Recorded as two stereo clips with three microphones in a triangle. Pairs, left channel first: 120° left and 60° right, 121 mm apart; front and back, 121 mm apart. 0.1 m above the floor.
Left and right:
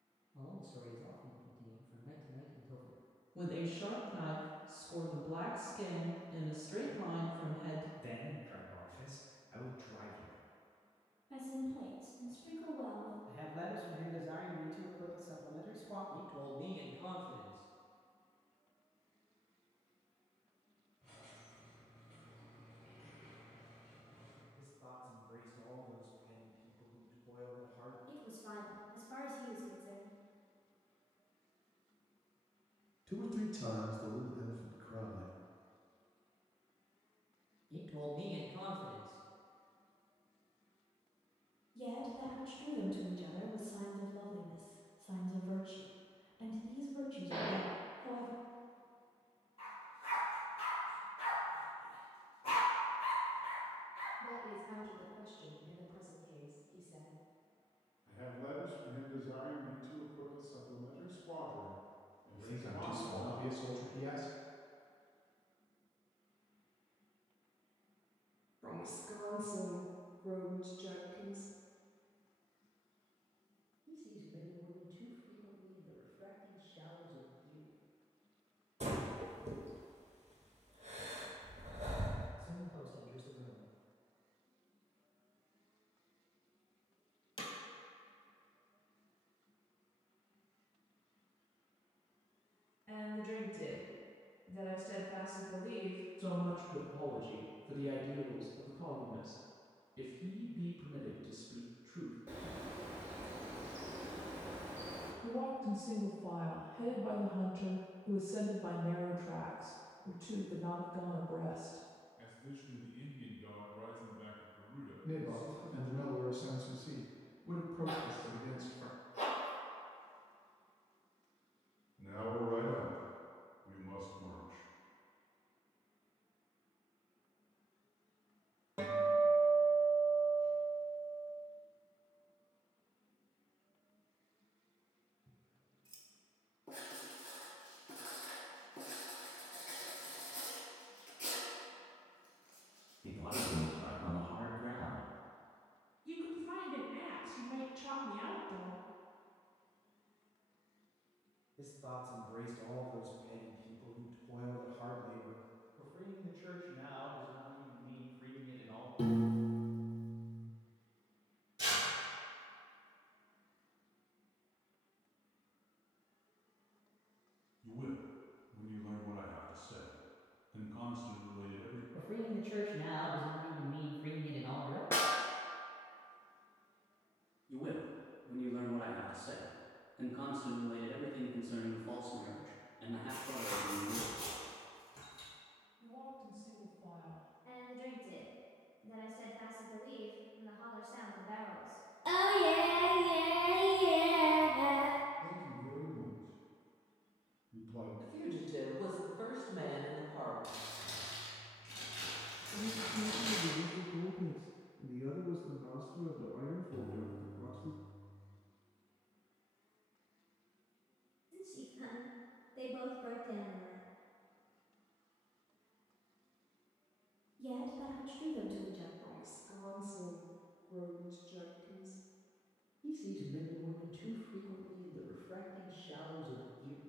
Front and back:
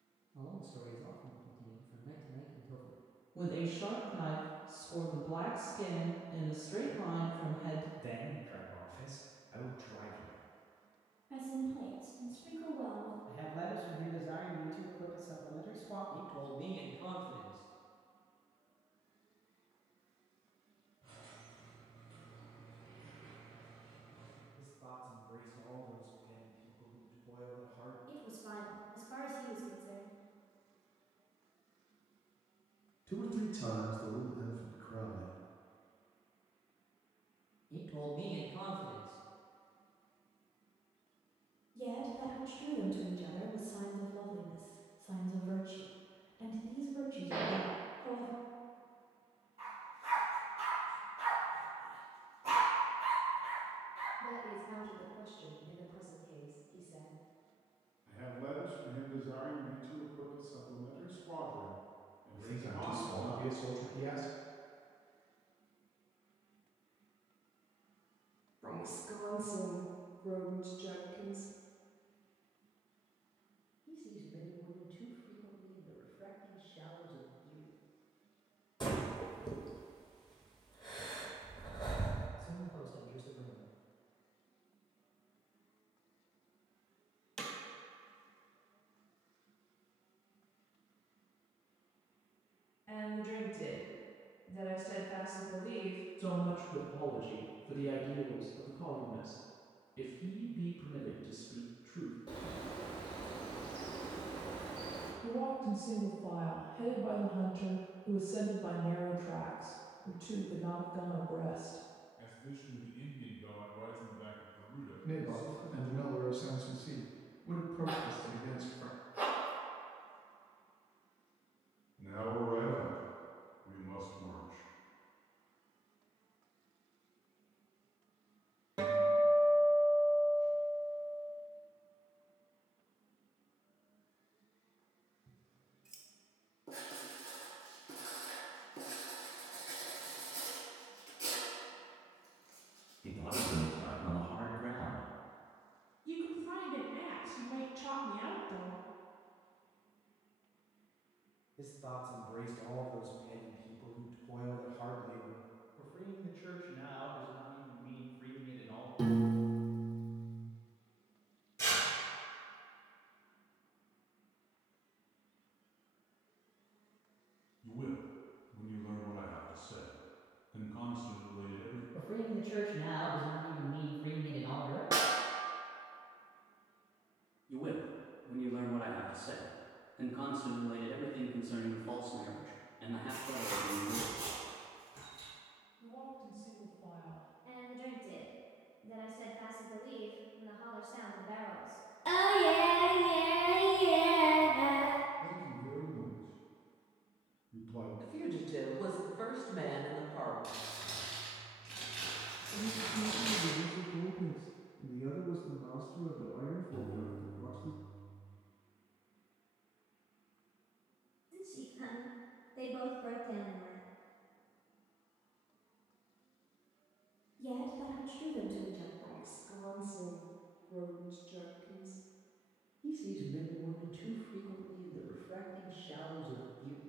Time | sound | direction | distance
0.3 | a man speaking | 155° right | 1.8 m
3.4 | a woman speaking | 40° left | 1.9 m
8.0 | a man speaking | straight behind | 1.8 m
11.3 | a woman speaking | 120° left | 1.3 m
13.3 | a man speaking | 140° right | 1.8 m
16.1 | a man speaking | 120° left | 1.2 m
21.0 | a squeak | 40° left | 1.3 m
24.6 | a man speaking | 165° right | 1.8 m
28.1 | a woman speaking | 175° left | 1.4 m
33.1 | a man speaking | 30° left | 1.2 m
37.7 | a man speaking | 25° left | 1.1 m
41.8 | a woman speaking | 135° left | 1.7 m
47.3 | a gunshot | 130° left | 0.9 m
49.6 | a dog barking | 155° left | 1.6 m
54.2 | a woman speaking | straight behind | 1.8 m
58.1 | a man speaking | 125° left | 1.4 m
62.3 | a man speaking | 135° left | 1.7 m
68.6 | a woman speaking | 175° right | 1.2 m
73.9 | a man speaking | 65° right | 1.2 m
78.8 | breathing | 50° right | 0.7 m
82.4 | a man speaking | 10° left | 1.2 m
87.4 | hammering | 85° left | 0.7 m
92.9 | a woman speaking | 55° left | 1.9 m
96.2 | a woman speaking | 35° right | 1.9 m
102.3 | a bird | 5° left | 0.7 m
105.2 | a woman speaking | straight behind | 1.9 m
112.2 | a man speaking | 50° left | 1.9 m
115.0 | a man speaking | 105° left | 1.8 m
117.9 | a zipper | 105° left | 0.9 m
122.0 | a man speaking | 145° left | 1.9 m
128.8 | a guitar | 130° right | 0.7 m
135.3 | scissors | 95° right | 0.6 m
136.7 | writing | 135° right | 1.3 m
143.0 | a man speaking | 90° left | 1.5 m
146.1 | a woman speaking | 140° right | 1.5 m
151.6 | a man speaking | 150° left | 1.7 m
155.8 | a man speaking | 60° right | 1.3 m
159.0 | a piano | 90° left | 0.8 m
161.6 | tearing paper | 45° right | 0.9 m
167.6 | a man speaking | 25° right | 1.4 m
171.9 | a man speaking | 45° left | 1.8 m
174.9 | a snare drum | 165° left | 0.6 m
177.5 | a man speaking | 140° left | 1.2 m
183.1 | tearing paper | 150° left | 1.7 m
185.8 | a woman speaking | 55° right | 1.6 m
187.4 | a woman speaking | 175° right | 1.5 m
192.1 | singing | 20° right | 0.6 m
195.2 | a man speaking | 60° right | 1.2 m
198.0 | a woman speaking | 95° left | 1.3 m
200.4 | crumpling | 80° left | 1.8 m
202.5 | a man speaking | 10° left | 1.5 m
206.7 | a piano | 160° right | 1.2 m
211.3 | a woman speaking | 160° left | 1.7 m
217.4 | a woman speaking | 10° right | 1.3 m
219.0 | a woman speaking | 125° left | 1.2 m
222.8 | a man speaking | 135° left | 1.7 m